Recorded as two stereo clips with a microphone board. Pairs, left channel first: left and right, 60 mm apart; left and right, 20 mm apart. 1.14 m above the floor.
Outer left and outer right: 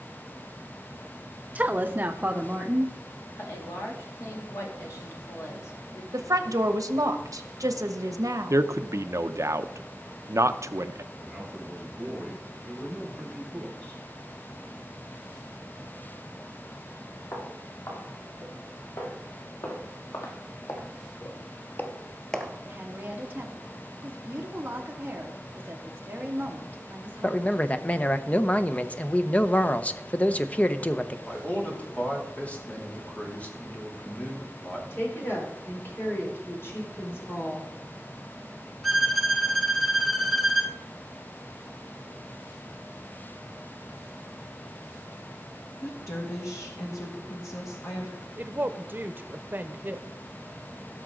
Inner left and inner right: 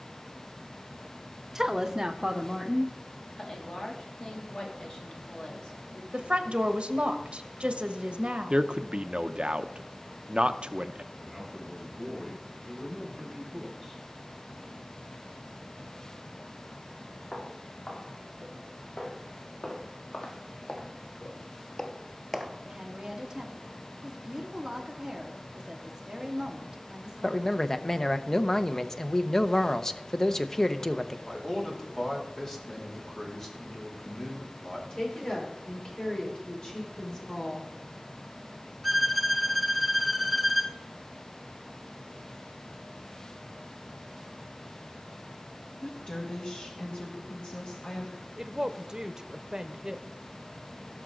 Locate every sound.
1.6 s a woman speaking: 25° right (ahead or behind), 0.7 m; by 2.9 s 15° right (ahead or behind), 1.3 m
3.4 s a woman speaking: 55° left (ahead or behind), 2.5 m
6.1 s a woman speaking: 75° right (ahead or behind), 1.1 m
8.5 s a man speaking: 60° right (ahead or behind), 0.6 m
11.1 s a man speaking: 10° left (ahead or behind), 5 m
17.3 s footsteps: 80° left, 5.5 m; by 22.5 s centre (ahead or behind), 1.2 m
22.6 s a woman speaking: 30° right (ahead or behind), 2 m
27.2 s a man speaking: 25° left (ahead or behind), 0.6 m
31.3 s a man speaking: 25° left (ahead or behind), 2.5 m
34.9 s a woman speaking: 45° left (ahead or behind), 3.5 m
38.8 s a violin: centre (ahead or behind), 0.8 m
45.8 s a woman speaking: 65° left (ahead or behind), 1.6 m
48.4 s a woman speaking: 35° right (ahead or behind), 0.7 m